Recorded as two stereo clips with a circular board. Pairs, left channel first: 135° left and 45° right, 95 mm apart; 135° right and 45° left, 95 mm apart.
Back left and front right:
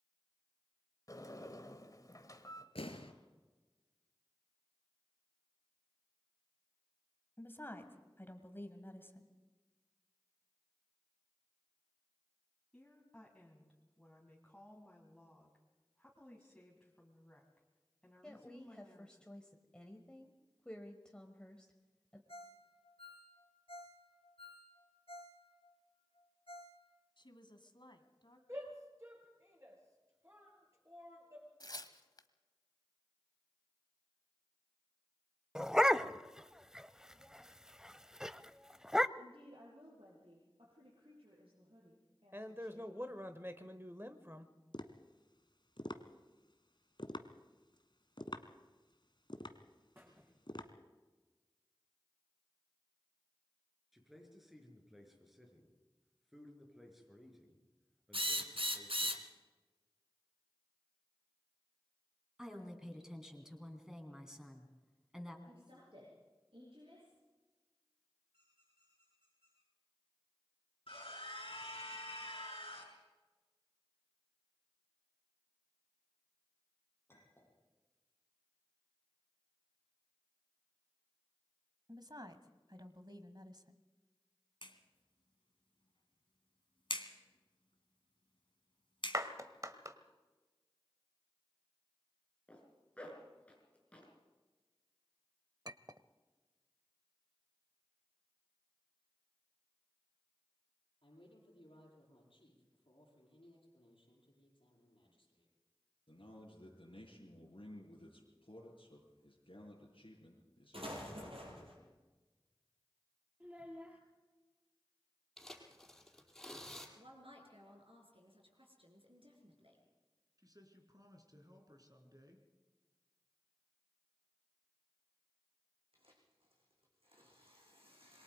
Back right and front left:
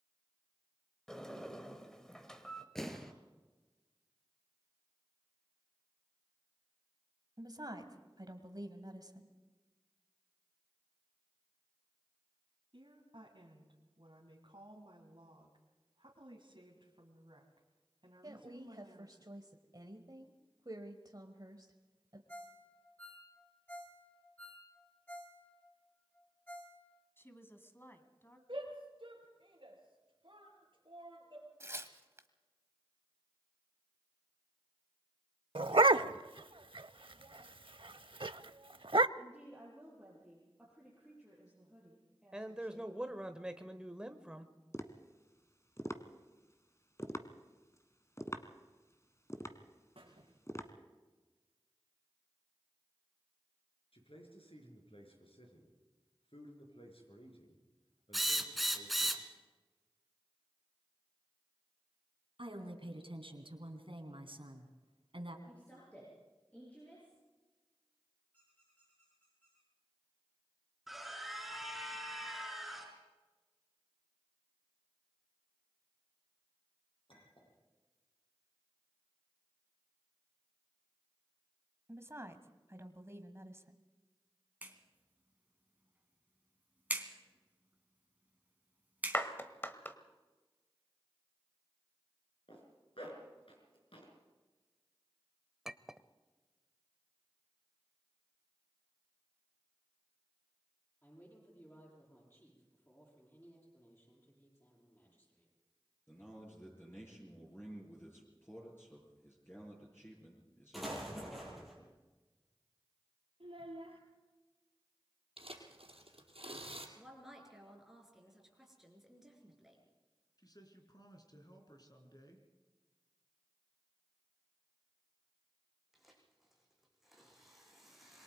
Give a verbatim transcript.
And besides, I don't believe in medicine. Here I end when I may call my log, happily saved from the wreck, and I Can't we resume my have first narrative. choice of anything? Queried Tom Hurst. Uh, She was a slight, dark. Mister Penis, turn toward the. Indeed, I will, Webby. A pretty creature is the hoodie. And there's no wood around to make him a new limb from. She placed a seat in the place for sitting, food in the place for eating, and drink in the place for... I only paid attention to one thing, my son, and that... You stopped it, ain't you, miss? And besides, I don't believe in medicine. I'm waiting for the arrival of my chief before offering any explanation to the examining magistrate. The knowledge that the nation will ring with its plaudits of his gallant achievement is... One might go on asking such questions indefinitely. She says you promised to help her someday.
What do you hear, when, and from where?
1.1 s a sliding door: 145° left, 1.8 m
2.8 s an explosion: 140° left, 2 m
7.4 s a woman speaking: 75° left, 2.5 m
12.7 s a woman speaking: 55° left, 3 m
18.2 s a woman speaking: 60° left, 1.5 m
22.3 s a ringtone: 150° left, 7 m
27.2 s a woman speaking: 160° left, 2.5 m
28.5 s a shout: 15° left, 6.5 m
31.6 s tearing paper: 100° left, 1.3 m
35.5 s a dog barking: 40° left, 0.5 m
39.2 s a woman speaking: 40° right, 7 m
42.3 s a man speaking: 25° right, 1.0 m
44.7 s tapping: 165° left, 1.3 m
50.0 s a squeak: 20° left, 5.5 m
53.9 s a man speaking: 130° right, 5.5 m
58.1 s a drill: 45° right, 2.0 m
62.4 s a woman speaking: 40° left, 3.5 m
65.5 s a woman speaking: 60° right, 8 m
68.3 s a squeak: 60° right, 10 m
70.9 s a scream: 135° left, 5.5 m
77.1 s a clink: 160° right, 9 m
81.9 s a woman speaking: 15° right, 1.6 m
84.6 s a clap: 115° left, 2 m
89.1 s a clap: 75° right, 1.4 m
92.5 s a zipper: 150° right, 5 m
95.7 s a clink: 40° right, 0.7 m
101.0 s a woman speaking: 160° left, 10 m
106.1 s a man speaking: 160° left, 6 m
110.7 s an explosion: 45° right, 7 m
113.4 s a child speaking: 30° left, 5.5 m
115.4 s tearing paper: 50° left, 4 m
117.0 s a woman speaking: 40° right, 5.5 m
120.4 s a man speaking: 90° right, 3.5 m
125.9 s tearing paper: 45° right, 5 m